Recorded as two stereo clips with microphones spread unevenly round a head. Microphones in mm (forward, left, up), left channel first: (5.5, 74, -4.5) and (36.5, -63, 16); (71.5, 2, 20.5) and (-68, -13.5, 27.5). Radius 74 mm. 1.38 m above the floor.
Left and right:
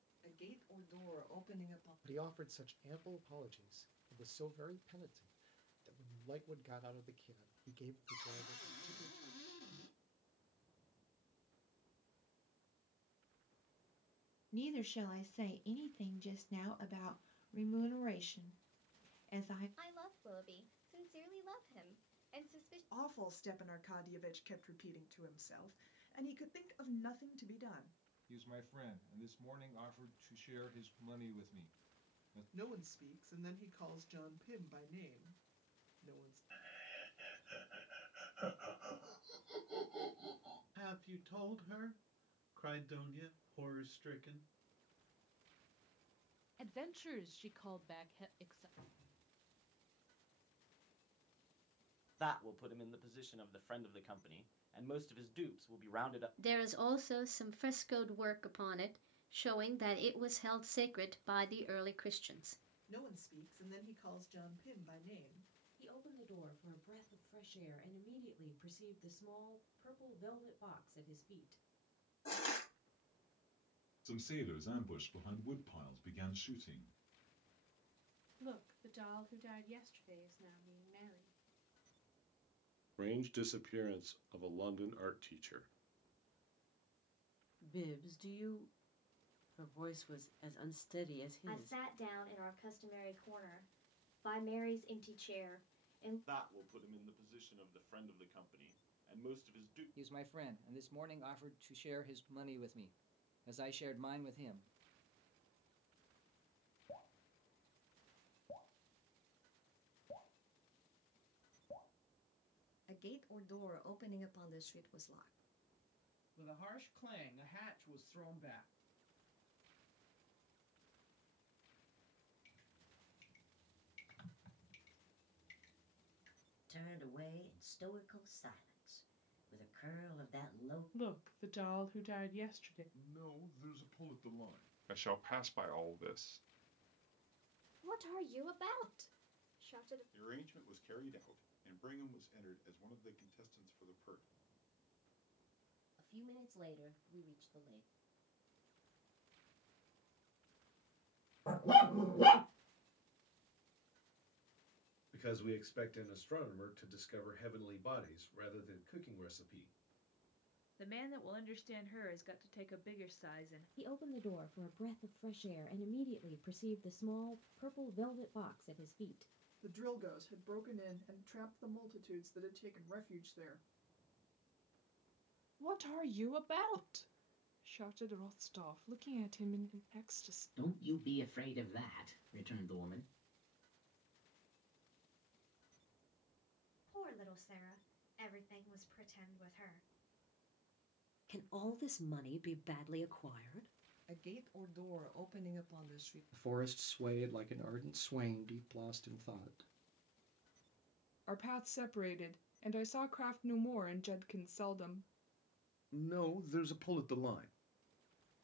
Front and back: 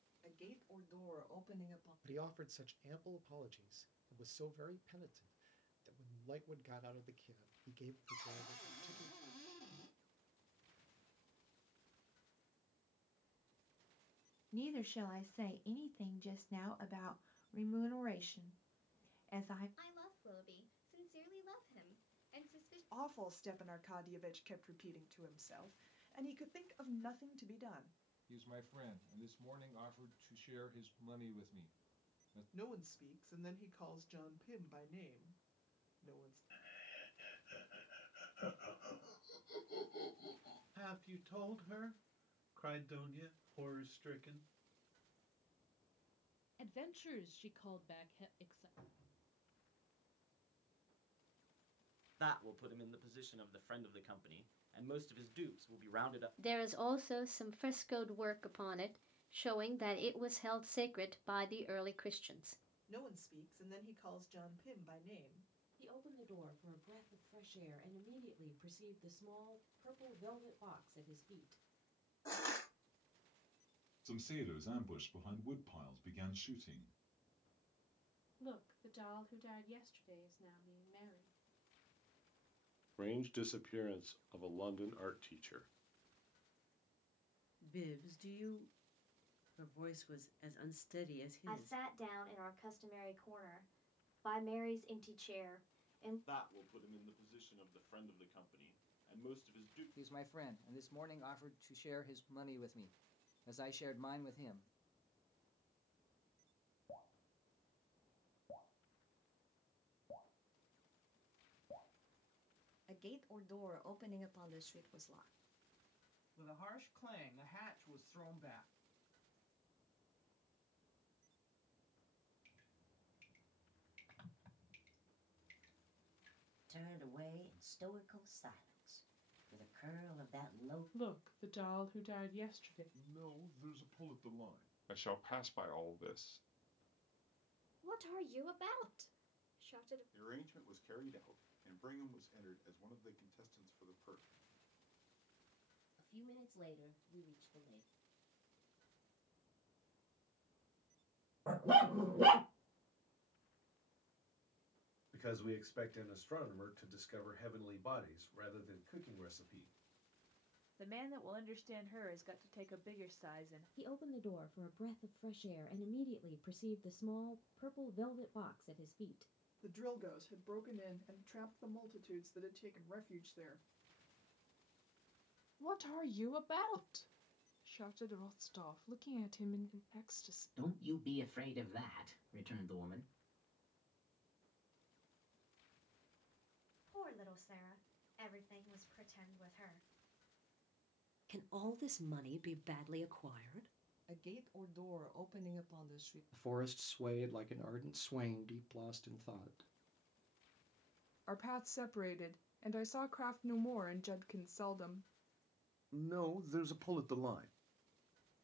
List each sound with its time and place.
0.2 s a woman speaking: 95° left, 1.7 m; by 1.9 s 65° left, 1.5 m
2.0 s a man speaking: 135° right, 0.6 m
8.1 s a cupboard door: 90° left, 1.6 m
14.5 s a woman speaking: 80° left, 0.7 m
19.8 s a woman speaking: 5° left, 1.0 m
22.9 s a woman speaking: 100° left, 0.8 m
28.3 s a man speaking: 120° right, 0.9 m
32.5 s a woman speaking: 80° right, 1.2 m
36.5 s laughter: 10° left, 1.0 m
40.8 s a man speaking: 95° right, 1.1 m
46.6 s a woman speaking: 20° left, 0.5 m
48.8 s a cupboard door: 75° left, 1.5 m
52.2 s a man speaking: 165° right, 0.7 m
56.4 s a woman speaking: 90° right, 0.6 m
62.9 s a woman speaking: 95° left, 1.7 m
65.8 s a woman speaking: 125° left, 1.6 m
72.2 s crushing: 75° left, 1.5 m
74.0 s a man speaking: 120° left, 1.8 m
78.4 s a woman speaking: 50° right, 1.3 m
83.0 s a man speaking: 75° right, 0.7 m
87.6 s a woman speaking: 40° left, 0.7 m
91.5 s a woman speaking: 95° left, 1.6 m
96.3 s a man speaking: 40° right, 1.1 m
100.0 s a man speaking: 45° right, 0.5 m
106.9 s dripping: 60° left, 0.7 m
112.9 s a woman speaking: 95° left, 0.7 m
116.4 s a woman speaking: 80° left, 2 m
122.5 s dripping: 110° left, 1.8 m
126.7 s a woman speaking: 115° left, 1.8 m
130.9 s a woman speaking: 65° left, 0.7 m
132.9 s a man speaking: 135° left, 1.1 m
134.9 s a man speaking: 50° right, 0.7 m
137.8 s a woman speaking: 130° right, 0.7 m
140.1 s a man speaking: 75° left, 1.0 m
146.0 s a woman speaking: 20° right, 1.2 m
151.5 s a dog barking: 135° left, 1.1 m
155.1 s a man speaking: 80° left, 1.6 m
160.8 s a woman speaking: 115° left, 0.6 m
163.8 s a woman speaking: 60° left, 0.5 m
169.6 s a woman speaking: 80° right, 0.9 m
175.6 s a woman speaking: 40° right, 0.5 m
180.6 s a man speaking: 100° left, 1.3 m
186.9 s a woman speaking: 80° left, 1.9 m
191.3 s a woman speaking: 145° left, 0.6 m
194.1 s a woman speaking: 115° right, 1.0 m
196.3 s a man speaking: 85° right, 0.7 m
201.3 s a woman speaking: 75° left, 0.5 m
205.9 s a man speaking: 115° left, 0.6 m